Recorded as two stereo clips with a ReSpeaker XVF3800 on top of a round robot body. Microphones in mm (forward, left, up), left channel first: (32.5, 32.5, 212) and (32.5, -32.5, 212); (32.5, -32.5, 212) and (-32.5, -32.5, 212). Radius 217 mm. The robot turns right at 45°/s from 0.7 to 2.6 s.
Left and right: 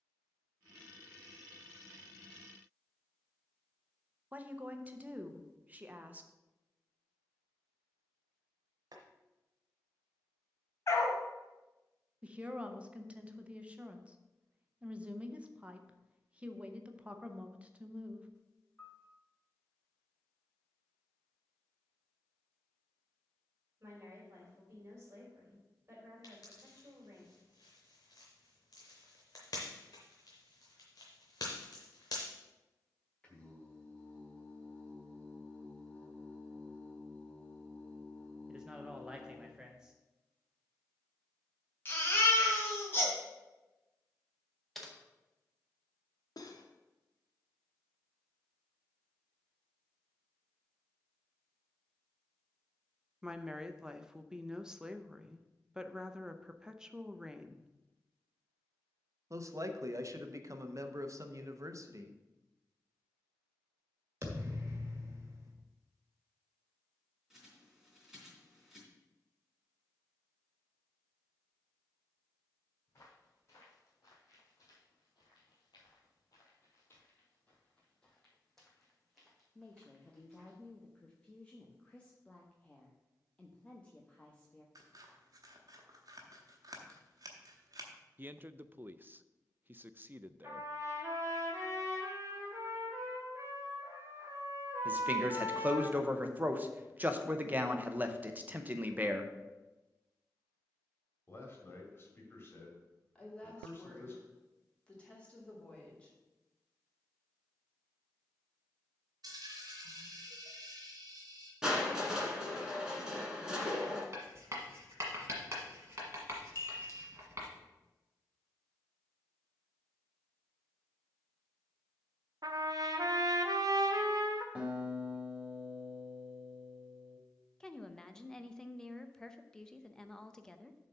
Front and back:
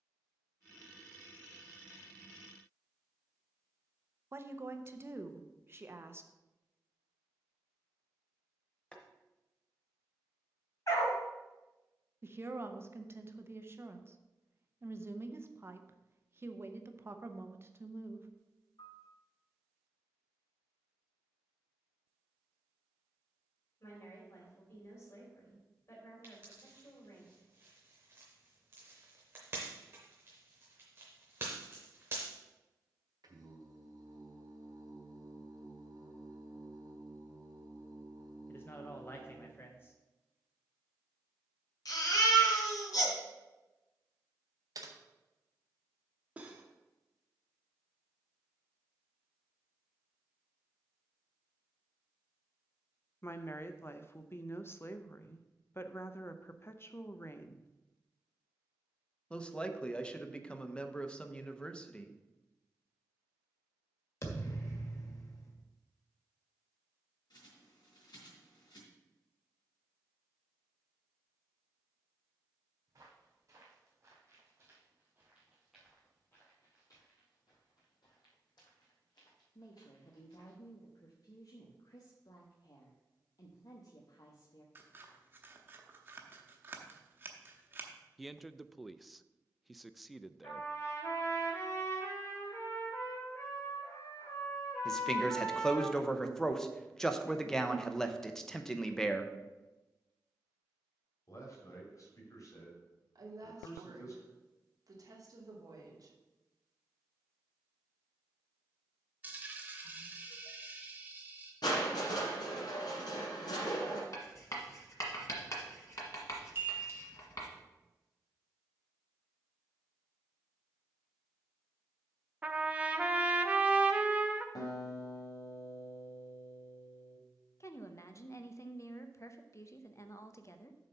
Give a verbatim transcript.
"What are you going to do?" she asked. The Huron was content with the assurance, and resuming his pipe, he awaited the proper moment to move. My married life will be no slavery, but rather a perpetual reign. It is not at all likely, my friends. My married life will be no slavery, but rather a perpetual reign. Most likely I should have become a member of some university. Nature had endowed me with a profusion of crisp black hair and plenty of high spirits. He entered the police. He succeeded there. His fingers had closed over her throat, just where the gown had left it temptingly bare. Last night, the speaker said, "A last word. This... The test of the voyage." Can you imagine anything nearer perfect beauty than Emma altogether?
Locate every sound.
4.3 s a woman speaking: 145° right, 1.1 m
8.9 s boiling: 75° right, 0.7 m
10.9 s a dog barking: 45° left, 1.3 m
12.2 s a woman speaking: 150° right, 1.2 m
18.8 s a piano: 15° left, 4.5 m
23.8 s a woman speaking: 40° right, 3.5 m
26.2 s a pop: 120° left, 0.5 m
33.2 s singing: 160° left, 1.4 m
38.5 s a man speaking: 20° right, 1.2 m
41.9 s a baby crying: 30° left, 2.5 m
44.8 s typing on a keyboard: 175° left, 1.7 m
46.4 s cutlery clinking: 110° left, 1.1 m
53.2 s a woman speaking: 15° right, 0.8 m
59.3 s a man speaking: 70° right, 1.1 m
64.2 s a thud: 40° right, 1.8 m
67.3 s a bird: 5° right, 3 m
72.9 s footsteps: 140° left, 2.5 m; by 80.5 s 5° right, 3 m
79.5 s a woman speaking: 20° left, 1.1 m
84.8 s scissors: 120° right, 1.1 m
88.2 s a man speaking: 90° right, 0.6 m
90.4 s a trumpet: 45° right, 2.5 m
94.8 s a man speaking: 75° right, 1.2 m
101.3 s a man speaking: 35° left, 3 m
103.2 s a woman speaking: 160° left, 2.5 m
109.2 s a dropped coin: 115° right, 0.9 m
111.6 s crushing: 10° right, 1.8 m
114.1 s writing: 40° right, 1.4 m
116.5 s a chime: 130° left, 2 m
122.4 s a trumpet: 110° right, 0.8 m
124.5 s a guitar: 20° right, 1.2 m
127.6 s a woman speaking: 10° left, 1.0 m